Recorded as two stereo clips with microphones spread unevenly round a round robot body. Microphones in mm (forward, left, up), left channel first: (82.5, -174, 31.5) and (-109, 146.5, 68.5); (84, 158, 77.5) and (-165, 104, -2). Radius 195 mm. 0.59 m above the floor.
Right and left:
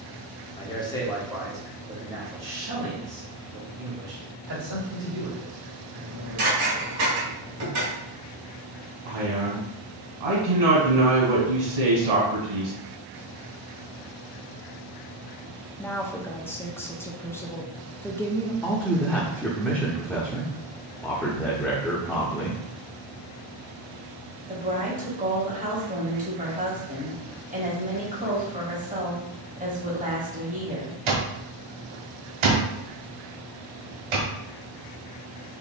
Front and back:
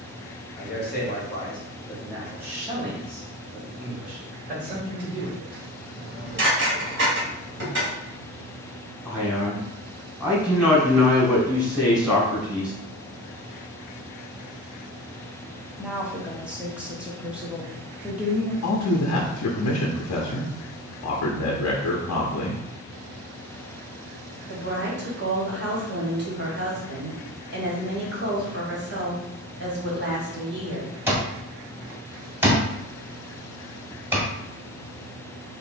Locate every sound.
0.6 s a man speaking: 20° right, 1.3 m; by 5.6 s 155° left, 3 m
6.0 s dishes clattering: 155° left, 2.0 m
9.1 s a man speaking: 110° left, 2 m
15.8 s a woman speaking: 125° right, 0.7 m
18.6 s a man speaking: 20° left, 0.7 m
24.5 s a woman speaking: 170° right, 1.9 m
31.1 s an alarm clock: 110° left, 1.4 m